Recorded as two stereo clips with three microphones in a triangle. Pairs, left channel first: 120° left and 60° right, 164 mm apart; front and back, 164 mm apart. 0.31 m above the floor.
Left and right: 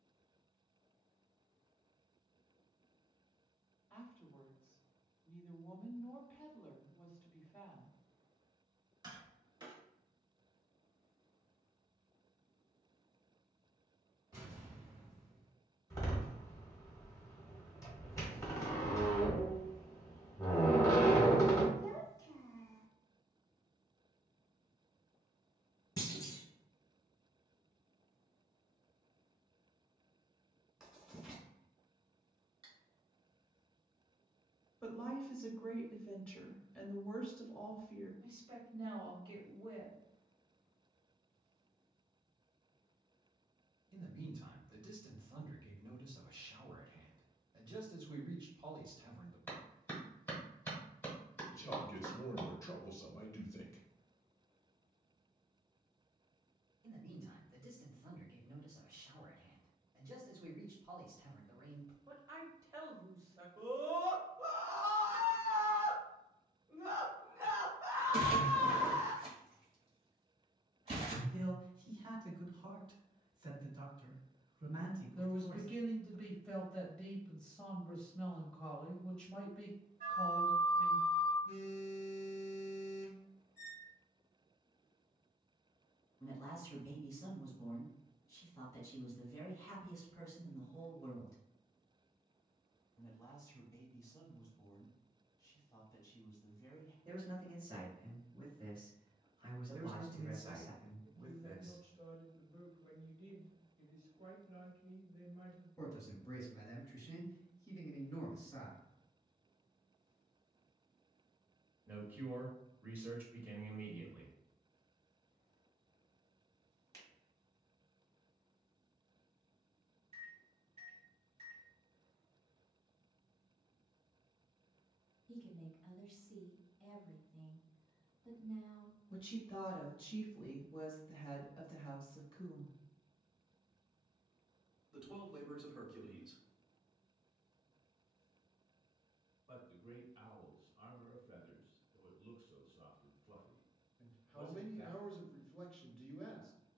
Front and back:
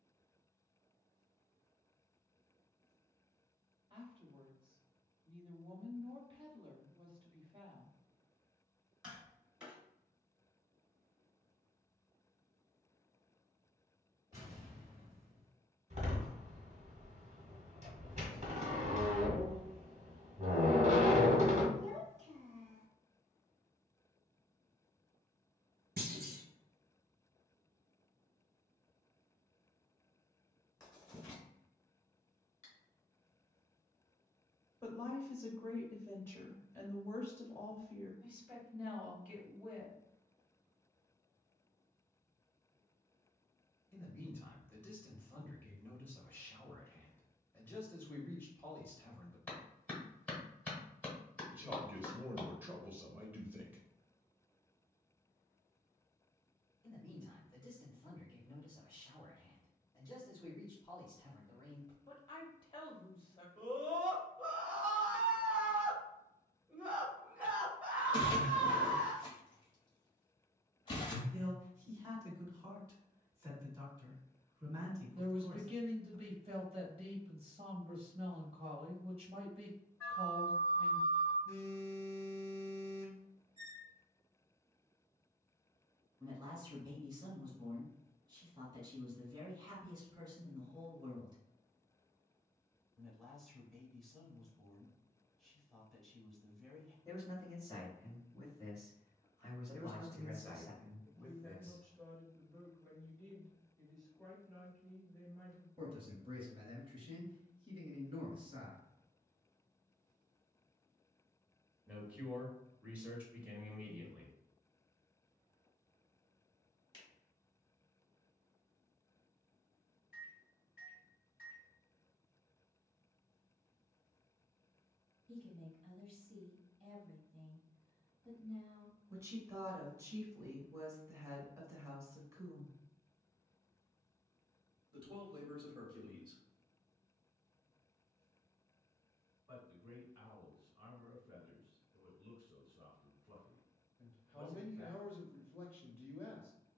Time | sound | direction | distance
3.9 | a woman speaking | 170° right | 1.2 m
9.0 | tapping | 100° right | 1.7 m
14.3 | an explosion | 120° right | 1.4 m
15.9 | a door slam | straight behind | 1.3 m
21.8 | a child speaking | straight behind | 0.7 m
26.0 | a clunk | 175° right | 1.1 m
30.8 | writing | 25° left | 1.6 m
32.6 | cutlery clinking | 20° right | 0.7 m
34.8 | a woman speaking | 55° left | 0.9 m
38.2 | a woman speaking | 105° right | 2.0 m
43.9 | a man speaking | 65° right | 1.0 m
49.5 | a clap | 65° left | 1.2 m
51.5 | a man speaking | 125° left | 0.8 m
56.8 | a man speaking | 25° right | 1.3 m
62.1 | a woman speaking | 15° right | 1.0 m
63.6 | a scream | 110° right | 1.2 m
68.1 | a splash | 40° right | 1.3 m
71.3 | a man speaking | 115° right | 2.0 m
75.2 | a man speaking | 160° right | 1.5 m
80.0 | a flute | 80° right | 1.3 m
81.5 | a phone buzzing | 75° left | 0.7 m
83.6 | a squeak | 60° right | 0.8 m
86.2 | a man speaking | 160° left | 1.5 m
93.0 | a man speaking | 85° left | 1.0 m
97.0 | a man speaking | 55° right | 1.4 m
99.7 | a man speaking | 60° right | 1.0 m
101.0 | a woman speaking | 90° right | 1.9 m
105.8 | a man speaking | 165° left | 1.5 m
111.9 | a man speaking | 115° right | 1.0 m
116.9 | a finger snap | 175° left | 1.4 m
120.1 | a microwave | 100° right | 1.8 m
125.3 | a woman speaking | 155° right | 1.6 m
129.1 | a woman speaking | 125° left | 1.0 m
134.9 | a man speaking | 145° right | 1.3 m
139.5 | a man speaking | 100° right | 2.0 m
144.0 | a man speaking | 45° left | 1.0 m